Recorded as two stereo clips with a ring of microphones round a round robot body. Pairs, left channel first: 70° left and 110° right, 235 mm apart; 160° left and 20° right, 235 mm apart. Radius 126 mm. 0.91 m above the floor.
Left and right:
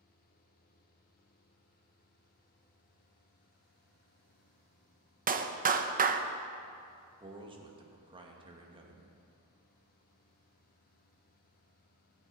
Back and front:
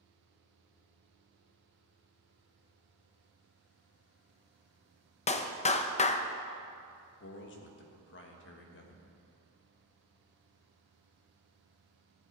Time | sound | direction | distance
5.3 | a clap | 150° right | 0.7 m
7.2 | a man speaking | straight behind | 1.6 m